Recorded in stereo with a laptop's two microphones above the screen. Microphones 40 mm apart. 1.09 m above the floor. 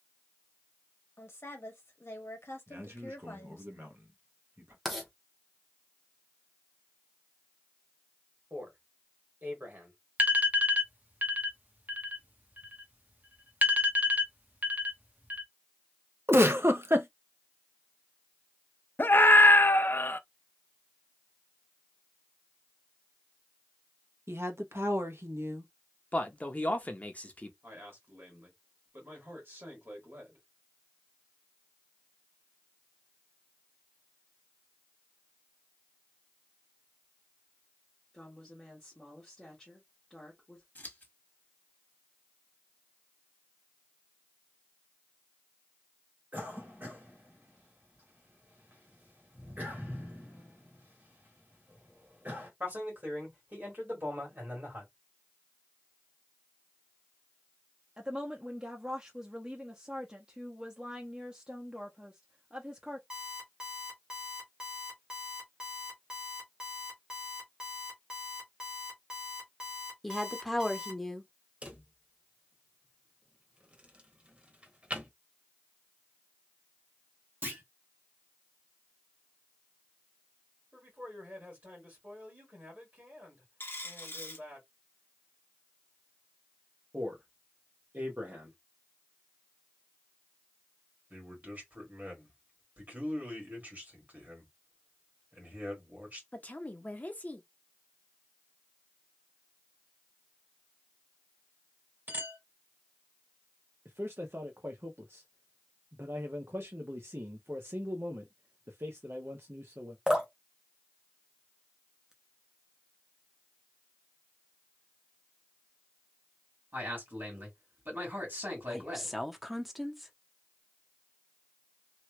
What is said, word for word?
On Sabbaths, they were accustomed As to purify themselves. As he was going over the mountain, he... Four. Abraham. He had the power, he knew. But, though he often makes his people... I asked lamely, but my heart sank like lead. John was a man small of stature, dark, with... Crossing the clearing, he entered the boma and then the hut. At the moment when Gavroche was relieving a sergeant who was lying near a stone doorpost of his car... He had the power, he knew. For before your head has time to spoil, you can have it canned. And in that... Four. Abraham. They were desperate men, peculiarly interesting to him, and he had watched... But tell me, where is he? At first I thought it quite hopeless, but I have unquestionably seen, for a single moment, the face that I once knew so well. I asked lamely, but my heart sank like lead. Yourself, Constance?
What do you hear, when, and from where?
1.2 s a woman speaking: 85° left, 1.0 m
2.7 s a man speaking: 70° right (ahead or behind), 1.0 m
4.8 s writing: 5° right (ahead or behind), 0.9 m
8.5 s a man speaking: 55° right (ahead or behind), 1.6 m
10.2 s an alarm: 40° right (ahead or behind), 0.7 m
16.3 s a giggle: 75° right (ahead or behind), 0.5 m
19.0 s a scream: 55° left (ahead or behind), 0.5 m
24.3 s a woman speaking: 85° right, 0.9 m
26.1 s a man speaking: 35° left (ahead or behind), 0.7 m
27.6 s a man speaking: 75° right (ahead or behind), 1.5 m
38.1 s a woman speaking: 10° left (ahead or behind), 1.3 m
40.8 s scissors: 45° left (ahead or behind), 1.1 m
46.3 s a cough: 55° right (ahead or behind), 2 m
52.6 s a man speaking: 55° right (ahead or behind), 1.9 m
58.0 s a woman speaking: 20° right (ahead or behind), 0.6 m
63.1 s an alarm clock: 20° right (ahead or behind), 1.6 m
70.0 s a woman speaking: 5° left (ahead or behind), 0.8 m
71.6 s a drawer: 30° right (ahead or behind), 1.1 m
77.4 s a clunk: 55° right (ahead or behind), 1.4 m
80.7 s a man speaking: 35° right (ahead or behind), 1.8 m
83.6 s a dropped coin: 60° left (ahead or behind), 0.9 m
86.9 s a man speaking: 55° right (ahead or behind), 1.0 m
91.1 s a man speaking: 40° right (ahead or behind), 1.8 m
96.3 s a woman speaking: 40° left (ahead or behind), 0.7 m
102.1 s a clink: 50° right (ahead or behind), 2 m
103.8 s a man speaking: 75° right (ahead or behind), 0.6 m
110.1 s dripping: 20° right (ahead or behind), 0.7 m
116.7 s a man speaking: 60° right (ahead or behind), 1.9 m
118.7 s a woman speaking: 5° right (ahead or behind), 0.7 m